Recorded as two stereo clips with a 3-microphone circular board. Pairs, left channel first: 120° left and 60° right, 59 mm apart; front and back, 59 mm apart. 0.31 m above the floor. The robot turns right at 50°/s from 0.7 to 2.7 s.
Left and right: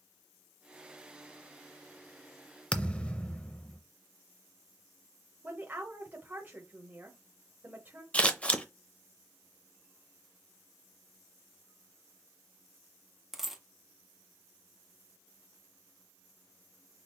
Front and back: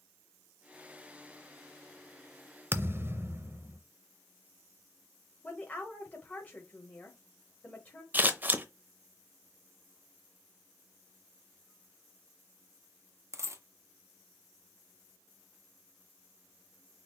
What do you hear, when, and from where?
2.7 s a thud: straight behind, 0.5 m
5.4 s a woman speaking: 40° right, 1.0 m
8.1 s scissors: 170° left, 0.7 m
13.3 s a dropped coin: 145° right, 0.7 m